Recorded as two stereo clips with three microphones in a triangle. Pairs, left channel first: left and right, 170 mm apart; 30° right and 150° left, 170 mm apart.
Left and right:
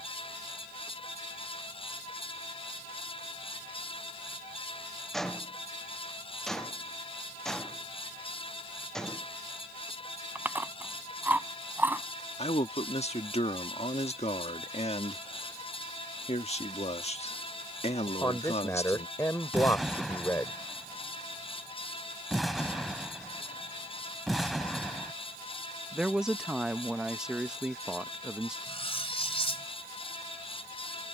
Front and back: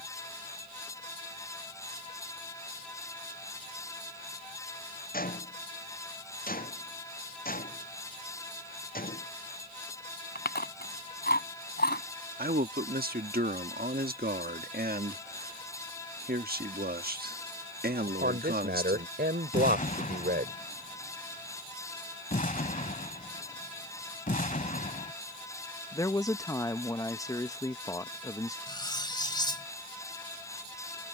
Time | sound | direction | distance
5.1 | footsteps | 5° left | ?
10.3 | chewing | 10° right | ?
12.4 | a man speaking | 135° left | ?
18.1 | a man speaking | 165° left | ?
19.5 | an explosion | straight ahead | ?
25.9 | a woman speaking | 10° right | ?
28.7 | cutlery clinking | 35° left | ?